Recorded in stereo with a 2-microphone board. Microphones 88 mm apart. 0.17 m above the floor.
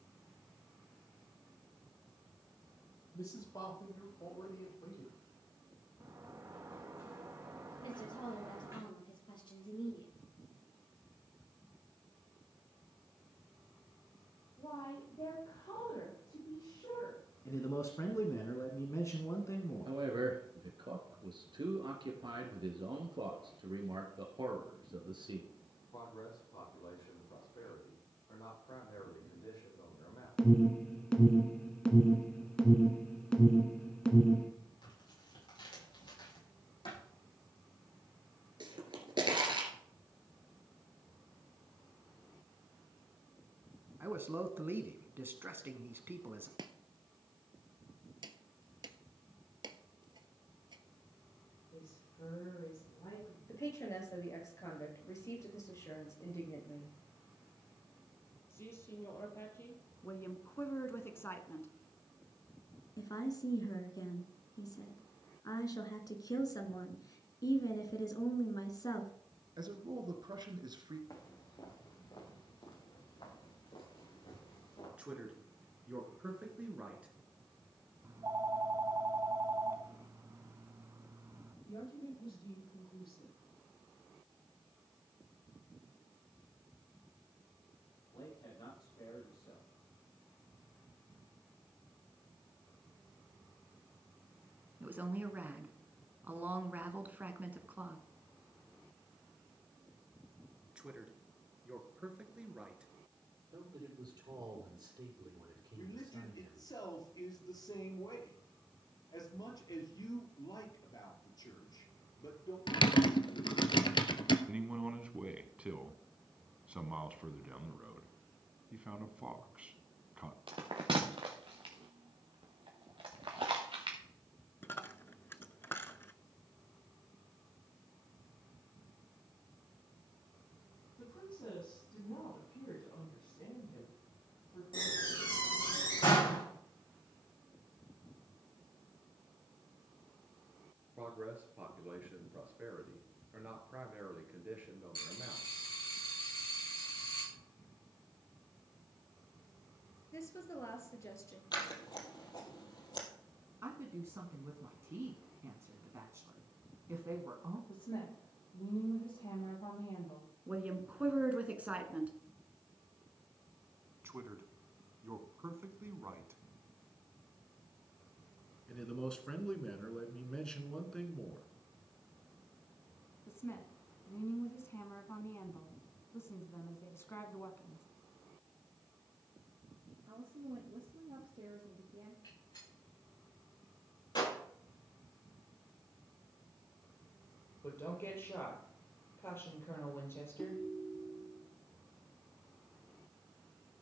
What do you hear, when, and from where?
3.1 s a man speaking: 45° left (ahead or behind), 5.5 m; by 5.1 s 50° left (ahead or behind), 7.5 m
6.0 s a sliding door: 40° right (ahead or behind), 3 m
7.8 s a woman speaking: 65° left (ahead or behind), 4 m
14.6 s a woman speaking: 55° left (ahead or behind), 7 m
17.4 s a man speaking: 40° left (ahead or behind), 1.4 m
19.9 s a man speaking: 65° right (ahead or behind), 3 m
25.9 s a man speaking: 65° left (ahead or behind), 8 m
30.4 s an alarm: 10° left (ahead or behind), 1.8 m
34.8 s tearing paper: 65° left (ahead or behind), 9 m
36.9 s a clap: 80° left, 6.5 m
38.6 s a pop: 65° right (ahead or behind), 2.5 m
44.0 s a man speaking: 25° right (ahead or behind), 1.3 m
46.6 s chopping: 65° right (ahead or behind), 0.9 m
51.7 s a woman speaking: 75° left (ahead or behind), 8.5 m
53.5 s a woman speaking: 35° left (ahead or behind), 4 m
58.5 s a man speaking: 30° left (ahead or behind), 3.5 m
60.0 s a woman speaking: 30° left (ahead or behind), 1.3 m
63.0 s a woman speaking: 45° left (ahead or behind), 1.8 m
69.6 s a man speaking: 60° right (ahead or behind), 1.9 m
71.1 s footsteps: 55° left (ahead or behind), 5 m; by 74.9 s 80° left, 8.5 m
75.0 s a man speaking: 15° right (ahead or behind), 2.5 m
78.0 s a phone ringing: 35° right (ahead or behind), 0.9 m
81.7 s a woman speaking: 65° left (ahead or behind), 7 m
88.1 s a man speaking: 65° left (ahead or behind), 8 m
94.8 s a woman speaking: 20° right (ahead or behind), 1.6 m
100.8 s a man speaking: 10° right (ahead or behind), 2 m
103.5 s a man speaking: 55° right (ahead or behind), 5.5 m
105.8 s a man speaking: 50° left (ahead or behind), 3.5 m
112.7 s typing on a keyboard: 75° left (ahead or behind), 0.8 m
114.5 s a man speaking: 15° right (ahead or behind), 1.0 m
120.5 s a bell: 90° right, 2.5 m
124.6 s a dropped coin: 25° left (ahead or behind), 0.6 m
131.0 s a woman speaking: 70° left (ahead or behind), 5.5 m
134.7 s a door slam: 75° left (ahead or behind), 6 m
141.0 s a man speaking: 20° right (ahead or behind), 3 m
144.9 s a dropped coin: 65° left (ahead or behind), 6.5 m
150.1 s a woman speaking: 35° left (ahead or behind), 2.5 m
151.5 s scissors: 55° left (ahead or behind), 2.5 m
153.6 s a woman speaking: 35° right (ahead or behind), 1.6 m
157.7 s a woman speaking: 80° left, 7.5 m
160.5 s a woman speaking: 15° right (ahead or behind), 1.6 m
164.0 s a man speaking: 30° right (ahead or behind), 1.2 m
168.7 s a man speaking: 10° left (ahead or behind), 2.5 m
173.3 s a woman speaking: 30° left (ahead or behind), 1.7 m
180.1 s a woman speaking: 70° right (ahead or behind), 3.5 m
182.2 s a gunshot: 65° left (ahead or behind), 9 m
187.6 s a woman speaking: 30° left (ahead or behind), 5 m
190.4 s a ringtone: 5° left (ahead or behind), 2 m